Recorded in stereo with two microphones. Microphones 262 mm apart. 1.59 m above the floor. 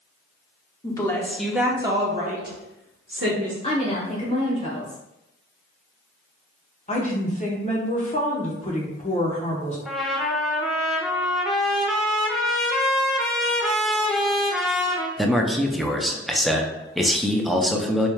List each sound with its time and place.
0.8 s a woman speaking: 15° left (ahead or behind), 1.0 m; by 3.5 s 60° right (ahead or behind), 1.2 m
3.6 s a woman speaking: 25° left (ahead or behind), 1.1 m
6.9 s a woman speaking: 30° left (ahead or behind), 1.0 m
9.9 s a trumpet: centre (ahead or behind), 0.7 m
15.2 s a man speaking: centre (ahead or behind), 0.5 m